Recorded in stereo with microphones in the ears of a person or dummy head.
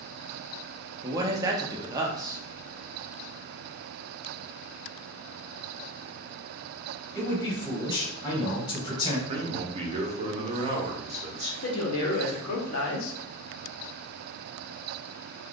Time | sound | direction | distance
1.0 | a man speaking | 20° right (ahead or behind) | 0.6 m
7.1 | a man speaking | 20° left (ahead or behind) | 1.3 m
9.3 | a man speaking | 30° right (ahead or behind) | 0.7 m
11.6 | a man speaking | 80° left | 0.9 m